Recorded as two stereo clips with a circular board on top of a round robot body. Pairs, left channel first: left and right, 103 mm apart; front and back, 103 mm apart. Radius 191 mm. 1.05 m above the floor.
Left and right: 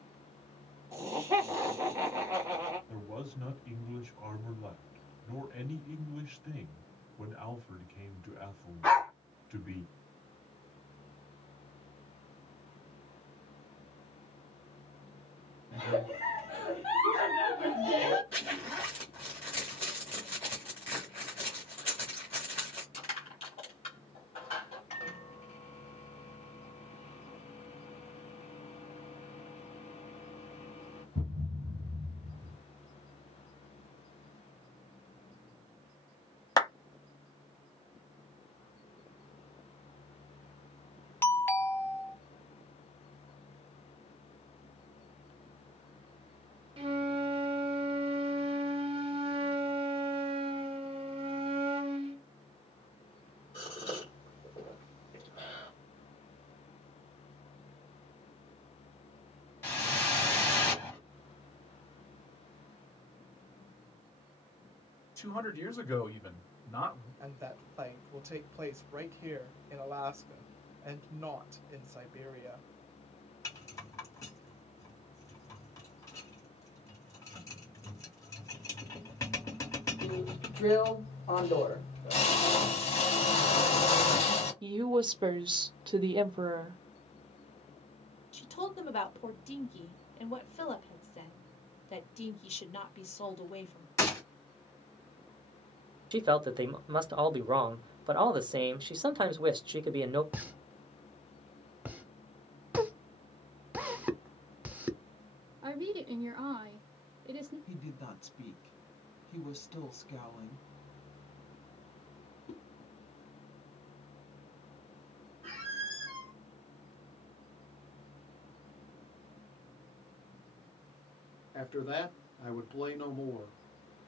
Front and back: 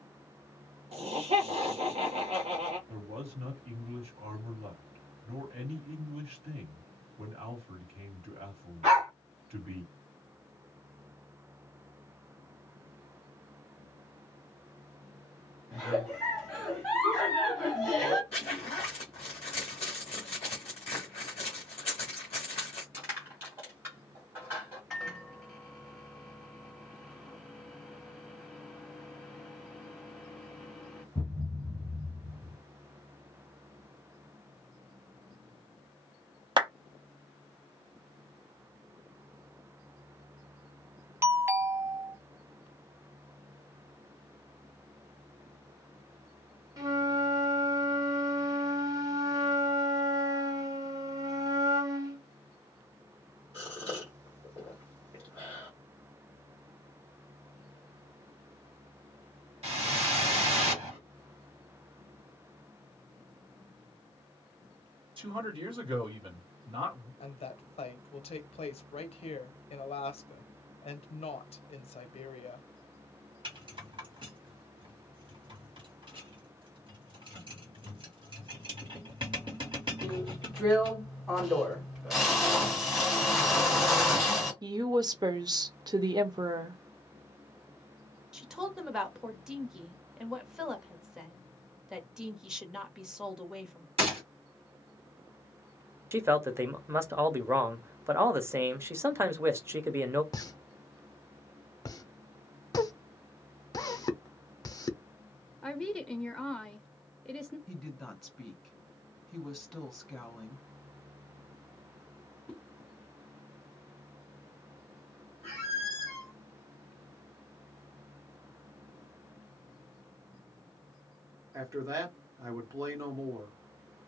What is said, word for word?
There was not English armour left, nor any English thing, when Alfred came to Athelney, to be two hundred years ago, even. Not. And that fight will take place right here in Alaska, and not in Siberia. Drill on door. He whispers to the Emperor. She told them about poor Dinky and what Philip had said, that Dinky should not be sold away from her. She felt that they m must all be wrong, but all the same, she sometimes wished she could be a no... I read it in your eye. It is... He did not speak. He was still scowling. After that, I would play no more.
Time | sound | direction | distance
0.9 | laughter | 155° right | 0.9 m
2.9 | a man speaking | straight behind | 1.4 m
8.8 | a dog barking | 165° left | 1.2 m
15.7 | a giggle | 85° left | 1.0 m
18.3 | a zipper | 30° right | 0.5 m
22.9 | crushing | 110° left | 0.8 m
24.9 | a microwave | 85° left | 0.9 m
31.1 | a thud | 55° left | 1.0 m
36.6 | a clap | 140° left | 0.9 m
41.2 | a doorbell | 135° left | 0.6 m
46.8 | a flute | 125° right | 0.6 m
53.5 | a gasp | 130° left | 0.7 m
59.6 | a whoosh | 160° left | 1.6 m
65.2 | a man speaking | 150° left | 1.5 m
67.2 | a woman speaking | 25° right | 0.6 m
73.4 | a rattle | 150° left | 1.5 m
80.0 | a drill | 90° left | 1.1 m
84.6 | a woman speaking | 130° right | 0.6 m
88.3 | a woman speaking | 95° left | 0.8 m
94.0 | a gunshot | 150° left | 1.5 m
96.1 | a man speaking | 120° right | 0.7 m
100.3 | a pop | 25° right | 0.6 m
105.6 | a woman speaking | 85° right | 0.6 m
107.7 | a woman speaking | 90° left | 1.2 m
112.5 | a whoosh | 80° left | 0.5 m
115.4 | a squeak | 120° right | 0.7 m
121.5 | a man speaking | 120° left | 0.9 m